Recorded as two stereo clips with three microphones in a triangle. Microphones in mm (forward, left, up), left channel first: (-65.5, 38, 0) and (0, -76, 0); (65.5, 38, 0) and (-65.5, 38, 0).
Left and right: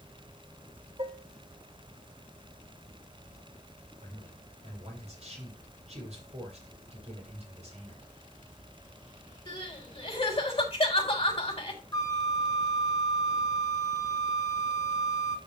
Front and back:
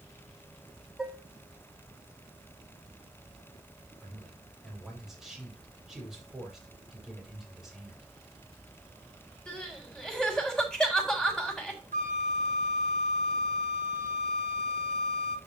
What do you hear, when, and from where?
1.0 s dishes clattering: 95° right, 1.8 m
4.0 s a man speaking: 95° right, 7.5 m
9.5 s crying: 85° left, 2.5 m
11.9 s a flute: 175° right, 1.2 m